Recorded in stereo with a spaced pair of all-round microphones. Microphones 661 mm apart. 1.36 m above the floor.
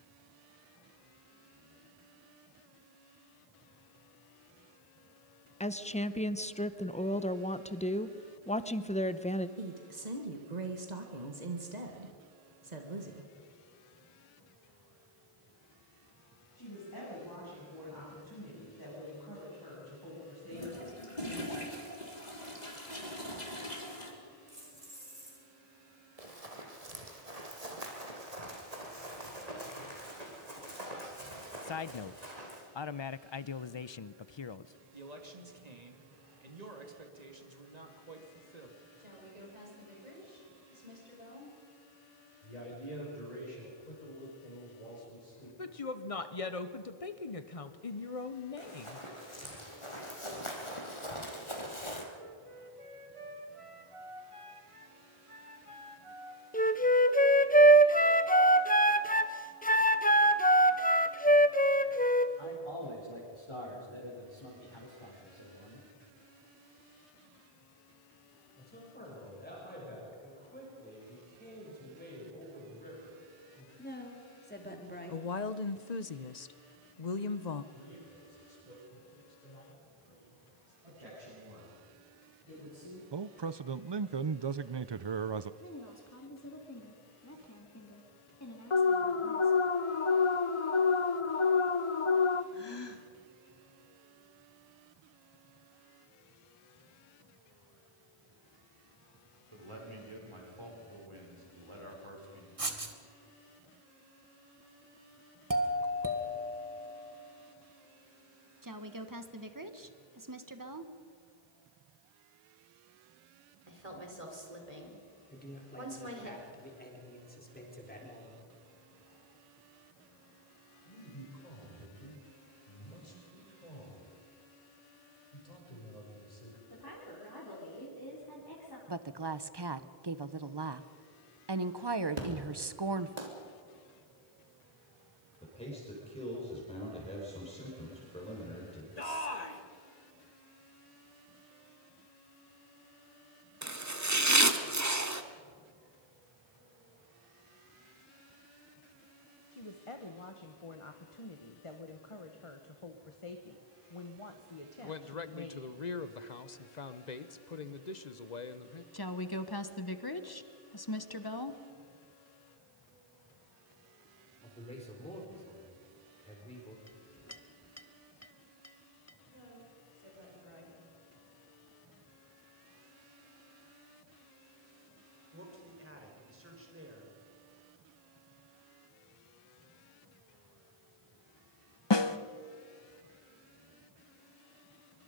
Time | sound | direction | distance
5.6 | a woman speaking | 10° left (ahead or behind) | 0.8 m
9.6 | a woman speaking | 80° right | 2.0 m
16.6 | a woman speaking | 30° left (ahead or behind) | 7.5 m
20.5 | a toilet flushing | 80° left | 3.5 m
24.5 | keys jangling | 45° right (ahead or behind) | 6.5 m
26.2 | running footsteps | 55° right (ahead or behind) | 3 m
31.6 | a man speaking | 45° left (ahead or behind) | 0.5 m
34.9 | a man speaking | 70° right (ahead or behind) | 2.5 m
39.0 | a woman speaking | 85° right | 8 m
42.4 | a man speaking | 85° left | 6 m
45.6 | a woman speaking | 55° left (ahead or behind) | 1.1 m
48.6 | running footsteps | 45° left (ahead or behind) | 6.5 m
52.2 | a flute | 50° right (ahead or behind) | 2.5 m
56.5 | a flute | 10° left (ahead or behind) | 0.9 m
62.4 | a man speaking | 45° left (ahead or behind) | 4 m
68.6 | a man speaking | 15° left (ahead or behind) | 7.5 m
73.8 | a woman speaking | 15° left (ahead or behind) | 3.5 m
75.1 | a woman speaking | 70° left (ahead or behind) | 1.0 m
77.7 | a man speaking | 80° left | 6.5 m
80.8 | a man speaking | 60° right (ahead or behind) | 9 m
83.1 | a man speaking | 40° right (ahead or behind) | 0.5 m
85.6 | a woman speaking | 25° left (ahead or behind) | 2.5 m
88.7 | an alarm | 50° left (ahead or behind) | 0.7 m
92.5 | a gasp | 35° left (ahead or behind) | 1.8 m
99.5 | a man speaking | 45° right (ahead or behind) | 5.5 m
102.6 | writing | 50° right (ahead or behind) | 2.0 m
105.5 | a doorbell | 30° right (ahead or behind) | 1.7 m
108.6 | a woman speaking | 30° right (ahead or behind) | 1.5 m
113.7 | a woman speaking | 65° right (ahead or behind) | 4.5 m
115.3 | a man speaking | 15° left (ahead or behind) | 3.5 m
120.8 | a man speaking | 80° left | 7 m
126.7 | a woman speaking | 30° left (ahead or behind) | 3.5 m
128.9 | a woman speaking | 35° right (ahead or behind) | 0.9 m
132.2 | an explosion | 70° right (ahead or behind) | 3 m
135.4 | a man speaking | 10° left (ahead or behind) | 5 m
139.0 | a shout | 70° left (ahead or behind) | 2.5 m
143.6 | chopping | 25° right (ahead or behind) | 1.4 m
149.5 | a woman speaking | 50° left (ahead or behind) | 1.4 m
154.8 | a man speaking | 80° left | 1.1 m
158.9 | a woman speaking | 35° left (ahead or behind) | 1.3 m
164.4 | a man speaking | 10° left (ahead or behind) | 5 m
166.9 | a clink | 20° left (ahead or behind) | 1.1 m
169.3 | a woman speaking | 45° left (ahead or behind) | 7 m
175.3 | a man speaking | 20° right (ahead or behind) | 5 m
181.9 | a snare drum | 40° left (ahead or behind) | 0.9 m